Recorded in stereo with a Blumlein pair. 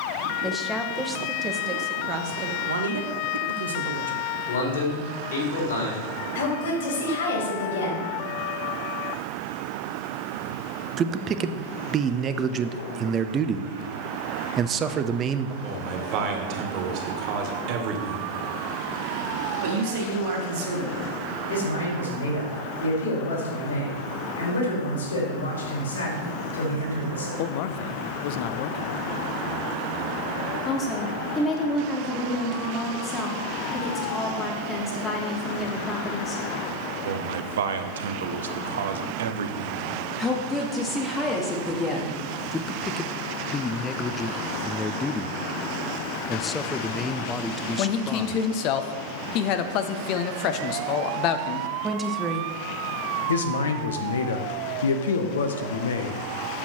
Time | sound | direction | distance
0.4 | a woman speaking | 10° left | 1.2 m
2.7 | a man speaking | 70° right | 1.2 m
4.5 | a man speaking | 65° left | 4 m
6.3 | a woman speaking | 60° left | 4 m
11.0 | a man speaking | 25° right | 0.7 m
15.6 | a man speaking | 40° right | 2 m
19.6 | a man speaking | 50° right | 2.5 m
21.5 | a man speaking | 70° left | 4.5 m
27.4 | a man speaking | 45° left | 0.7 m
30.6 | a woman speaking | 25° left | 1.7 m
37.0 | a man speaking | 65° right | 0.9 m
40.2 | a woman speaking | 15° left | 1.5 m
42.5 | a man speaking | 15° left | 0.6 m
47.8 | a man speaking | 40° left | 0.7 m
51.8 | a woman speaking | 15° right | 1.2 m
53.3 | a man speaking | 65° left | 0.8 m